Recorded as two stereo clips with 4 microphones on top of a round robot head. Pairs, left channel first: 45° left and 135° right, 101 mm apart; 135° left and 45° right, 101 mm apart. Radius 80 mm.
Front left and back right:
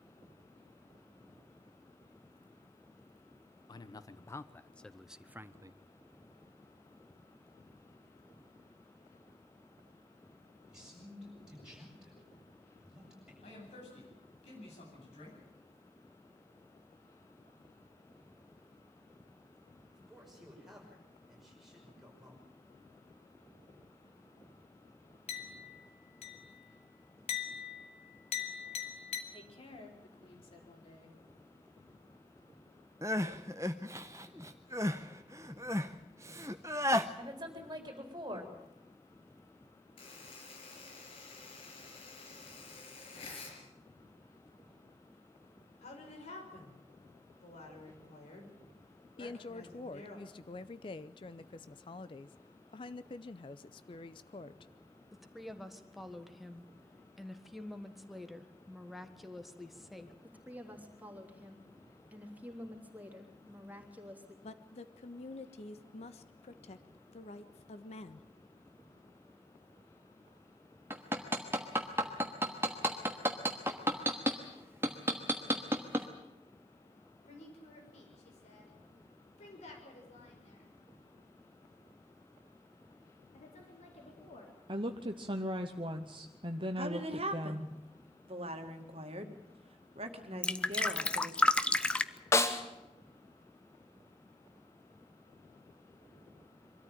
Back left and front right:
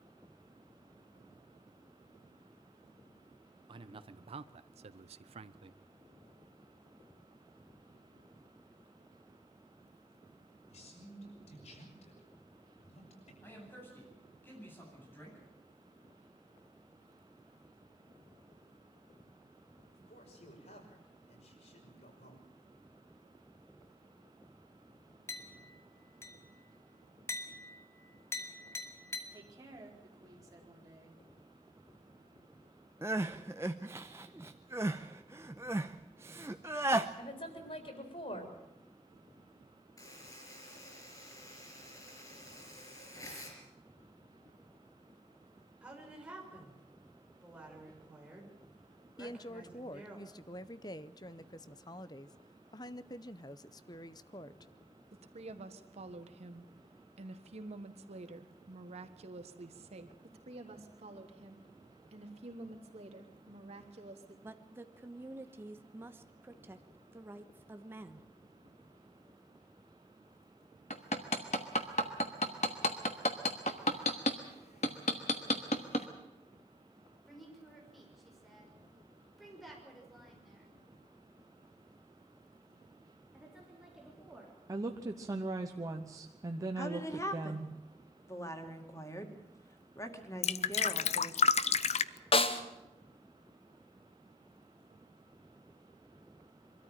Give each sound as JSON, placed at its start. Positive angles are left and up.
{"t": 3.7, "sound": "a man speaking", "azimuth_deg": -5, "distance_m": 1.3}
{"t": 10.7, "sound": "a man speaking", "azimuth_deg": 140, "distance_m": 7.5}
{"t": 13.4, "sound": "a man speaking", "azimuth_deg": 65, "distance_m": 9.5}
{"t": 19.9, "sound": "a man speaking", "azimuth_deg": 135, "distance_m": 6.5}
{"t": 25.3, "sound": "a clink", "azimuth_deg": 75, "distance_m": 1.6}
{"t": 29.3, "sound": "a woman speaking", "azimuth_deg": 15, "distance_m": 4.5}
{"t": 33.0, "sound": "crying", "azimuth_deg": -95, "distance_m": 0.6}
{"t": 37.2, "sound": "a woman speaking", "azimuth_deg": 170, "distance_m": 4.0}
{"t": 40.0, "sound": "a buzzer", "azimuth_deg": 80, "distance_m": 5.0}
{"t": 45.8, "sound": "a woman speaking", "azimuth_deg": 35, "distance_m": 5.5}
{"t": 49.2, "sound": "a woman speaking", "azimuth_deg": 85, "distance_m": 0.6}
{"t": 55.1, "sound": "a woman speaking", "azimuth_deg": -50, "distance_m": 1.7}
{"t": 60.2, "sound": "a woman speaking", "azimuth_deg": -65, "distance_m": 3.0}
{"t": 64.4, "sound": "a woman speaking", "azimuth_deg": 25, "distance_m": 1.2}
{"t": 70.9, "sound": "hammering", "azimuth_deg": 155, "distance_m": 1.2}
{"t": 77.3, "sound": "a woman speaking", "azimuth_deg": 45, "distance_m": 6.0}
{"t": 83.3, "sound": "a woman speaking", "azimuth_deg": 40, "distance_m": 4.0}
{"t": 84.7, "sound": "a woman speaking", "azimuth_deg": -100, "distance_m": 1.0}
{"t": 86.8, "sound": "a woman speaking", "azimuth_deg": -160, "distance_m": 2.0}
{"t": 90.4, "sound": "dripping", "azimuth_deg": 125, "distance_m": 0.5}
{"t": 92.3, "sound": "a snare drum", "azimuth_deg": 110, "distance_m": 1.1}